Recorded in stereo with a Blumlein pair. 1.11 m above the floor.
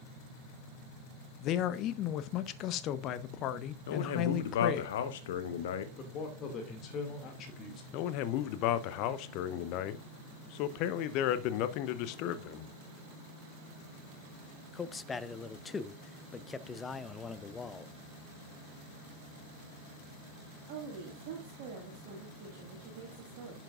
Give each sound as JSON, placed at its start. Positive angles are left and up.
{"t": 1.4, "sound": "a man speaking", "azimuth_deg": 35, "distance_m": 0.7}
{"t": 3.9, "sound": "a man speaking", "azimuth_deg": 55, "distance_m": 1.1}
{"t": 6.0, "sound": "a man speaking", "azimuth_deg": 35, "distance_m": 2.0}
{"t": 7.9, "sound": "a man speaking", "azimuth_deg": 40, "distance_m": 0.7}
{"t": 14.7, "sound": "a man speaking", "azimuth_deg": 15, "distance_m": 0.5}
{"t": 20.7, "sound": "a woman speaking", "azimuth_deg": -45, "distance_m": 1.8}